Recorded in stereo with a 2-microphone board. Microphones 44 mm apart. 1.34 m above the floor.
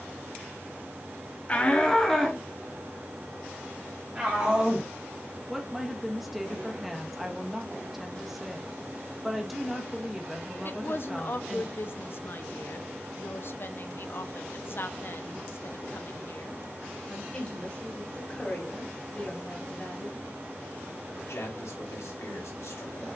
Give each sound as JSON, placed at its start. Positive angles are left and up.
{"t": 1.5, "sound": "a shout", "side_deg": 30, "distance_m": 0.8}
{"t": 5.5, "sound": "a woman speaking", "side_deg": -5, "distance_m": 1.2}
{"t": 10.6, "sound": "a woman speaking", "side_deg": 55, "distance_m": 0.8}
{"t": 17.1, "sound": "a woman speaking", "side_deg": 30, "distance_m": 4.0}
{"t": 21.1, "sound": "a man speaking", "side_deg": 85, "distance_m": 3.5}